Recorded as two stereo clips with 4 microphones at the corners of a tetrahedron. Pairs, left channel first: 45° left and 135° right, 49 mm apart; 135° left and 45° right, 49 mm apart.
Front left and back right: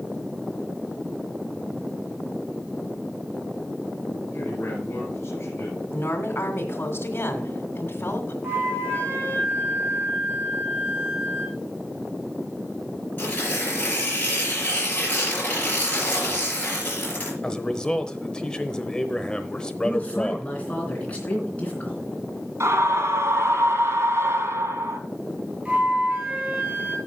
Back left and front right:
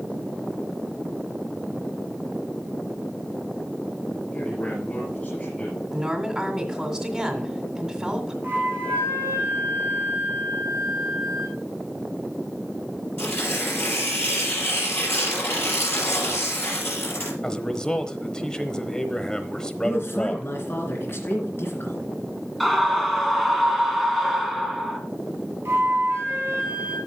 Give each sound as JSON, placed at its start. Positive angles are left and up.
{"t": 4.3, "sound": "a man speaking", "azimuth_deg": 80, "distance_m": 4.5}
{"t": 5.9, "sound": "a woman speaking", "azimuth_deg": 40, "distance_m": 1.7}
{"t": 8.4, "sound": "a flute", "azimuth_deg": -90, "distance_m": 3.5}
{"t": 13.2, "sound": "tearing paper", "azimuth_deg": 105, "distance_m": 4.0}
{"t": 17.4, "sound": "a man speaking", "azimuth_deg": 90, "distance_m": 0.9}
{"t": 19.8, "sound": "a man speaking", "azimuth_deg": 105, "distance_m": 3.0}
{"t": 22.6, "sound": "a scream", "azimuth_deg": -130, "distance_m": 2.0}
{"t": 25.6, "sound": "a flute", "azimuth_deg": -75, "distance_m": 6.5}